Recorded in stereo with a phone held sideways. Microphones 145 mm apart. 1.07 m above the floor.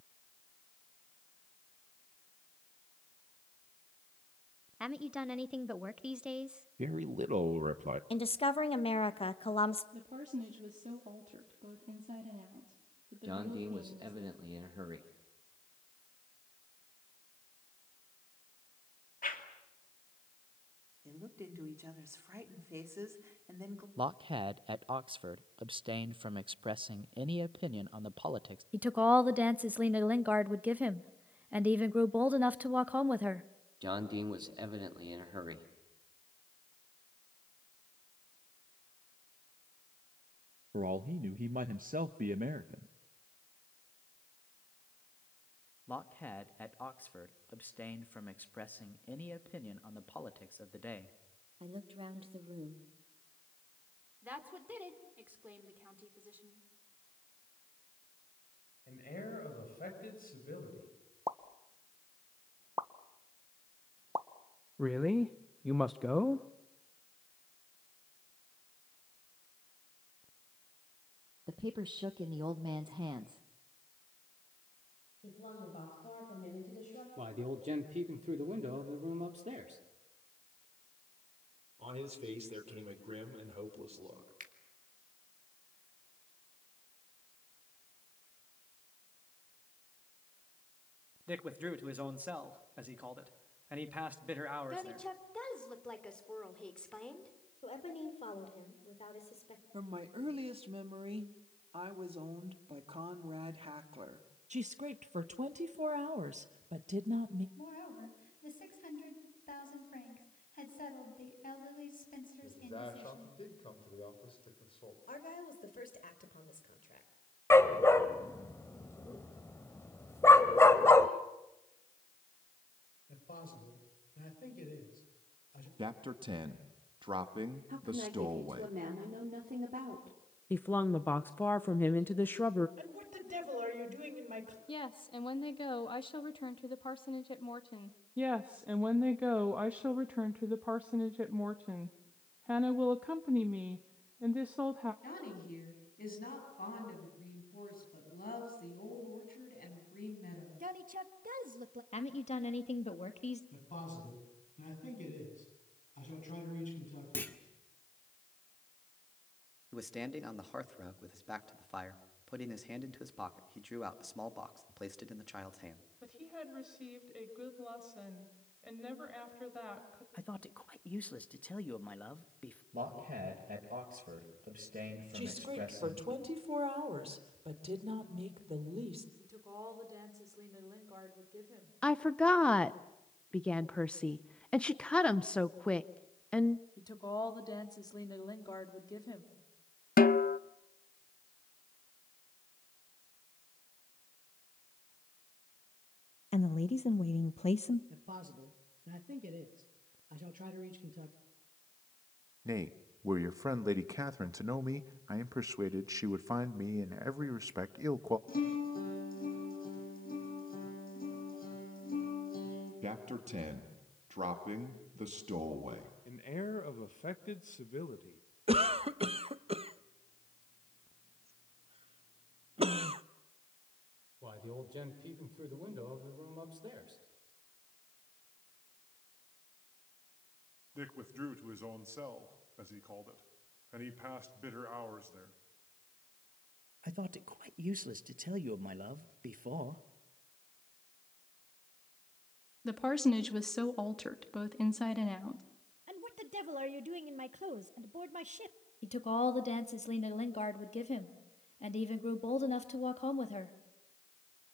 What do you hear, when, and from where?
4.8 s a woman speaking: 5° right (ahead or behind), 0.7 m
6.8 s a man speaking: 55° right (ahead or behind), 0.7 m
8.1 s a woman speaking: 40° left (ahead or behind), 1.0 m
9.9 s a woman speaking: 55° right (ahead or behind), 2.5 m
13.2 s a man speaking: 30° right (ahead or behind), 1.6 m
19.2 s a whoosh: 70° left (ahead or behind), 3 m
21.1 s a woman speaking: 20° right (ahead or behind), 2.5 m
24.0 s a man speaking: 35° right (ahead or behind), 0.5 m
28.7 s a woman speaking: 10° right (ahead or behind), 0.9 m
33.8 s a man speaking: 30° right (ahead or behind), 2.5 m
40.7 s a man speaking: 70° right (ahead or behind), 0.8 m
45.9 s a man speaking: 10° left (ahead or behind), 1.2 m
51.6 s a woman speaking: 40° right (ahead or behind), 2 m
54.2 s a woman speaking: 10° right (ahead or behind), 3 m
58.9 s a man speaking: 80° left, 6.5 m
61.3 s a pop: 25° right (ahead or behind), 0.9 m
64.8 s a man speaking: centre (ahead or behind), 0.6 m
71.5 s a woman speaking: 30° right (ahead or behind), 0.9 m
75.2 s a woman speaking: 55° left (ahead or behind), 7 m
77.2 s a man speaking: 50° right (ahead or behind), 2 m
81.8 s a man speaking: 45° right (ahead or behind), 4 m
84.4 s a finger snap: 65° right (ahead or behind), 2 m
91.3 s a man speaking: 10° right (ahead or behind), 1.9 m
94.7 s a woman speaking: 5° left (ahead or behind), 3.5 m
97.6 s a woman speaking: 45° left (ahead or behind), 3.5 m
99.7 s a woman speaking: 40° right (ahead or behind), 1.9 m
104.5 s a woman speaking: 55° right (ahead or behind), 1.1 m
107.6 s a woman speaking: 70° left (ahead or behind), 6 m
112.4 s a man speaking: 40° left (ahead or behind), 4.5 m
115.1 s a woman speaking: 70° left (ahead or behind), 3.5 m
117.5 s a dog barking: 20° left (ahead or behind), 1.5 m
123.1 s a man speaking: 80° left, 6 m
125.8 s a man speaking: 35° right (ahead or behind), 1.4 m
127.7 s a woman speaking: 65° right (ahead or behind), 3 m
130.5 s a woman speaking: 15° left (ahead or behind), 0.8 m
132.8 s a woman speaking: 60° right (ahead or behind), 5 m
134.7 s a woman speaking: 35° left (ahead or behind), 1.7 m
138.2 s a woman speaking: 10° right (ahead or behind), 0.9 m
145.0 s a woman speaking: 85° left, 9 m
150.6 s a woman speaking: 70° right (ahead or behind), 1.6 m
151.9 s a woman speaking: 50° left (ahead or behind), 1.6 m
153.5 s a man speaking: 60° left (ahead or behind), 10 m
157.1 s a clunk: 15° left (ahead or behind), 1.9 m
159.7 s a man speaking: centre (ahead or behind), 1.8 m
166.0 s a woman speaking: 5° right (ahead or behind), 5.5 m
170.1 s a man speaking: 10° left (ahead or behind), 1.2 m
172.7 s a man speaking: 75° right (ahead or behind), 4 m
175.1 s a woman speaking: 45° right (ahead or behind), 3 m
179.2 s a woman speaking: 25° right (ahead or behind), 3.5 m
181.8 s a woman speaking: 10° left (ahead or behind), 0.6 m
186.8 s a woman speaking: 25° left (ahead or behind), 3 m
190.0 s a snare drum: 85° left, 0.6 m
196.3 s a woman speaking: 50° left (ahead or behind), 0.8 m
197.9 s a man speaking: 65° right (ahead or behind), 1.7 m
202.4 s a man speaking: 25° right (ahead or behind), 1.0 m
208.3 s a guitar: 80° left, 9.5 m
212.8 s a man speaking: 55° right (ahead or behind), 2.5 m
216.1 s a man speaking: 60° left (ahead or behind), 1.2 m
218.5 s a cough: 45° right (ahead or behind), 0.6 m
224.2 s a man speaking: 30° right (ahead or behind), 5 m
230.8 s a man speaking: 15° right (ahead or behind), 2.5 m
236.8 s a man speaking: 70° right (ahead or behind), 0.9 m
242.7 s a woman speaking: 5° left (ahead or behind), 1.7 m
245.9 s a woman speaking: 55° right (ahead or behind), 0.8 m
248.8 s a woman speaking: 50° left (ahead or behind), 1.8 m